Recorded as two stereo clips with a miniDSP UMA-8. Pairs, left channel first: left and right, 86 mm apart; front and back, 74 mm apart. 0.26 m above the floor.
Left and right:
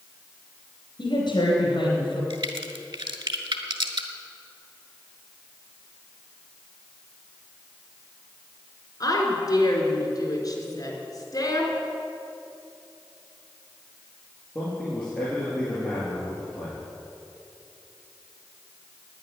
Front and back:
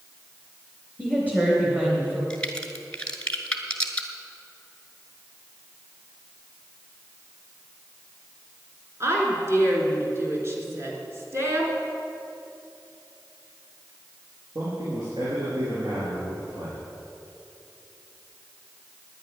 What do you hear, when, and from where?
1.0 s a woman speaking: 115° left, 3.5 m
2.3 s a crack: 75° right, 1.4 m
9.0 s a woman speaking: 130° left, 3.5 m
14.6 s a man speaking: 170° left, 4 m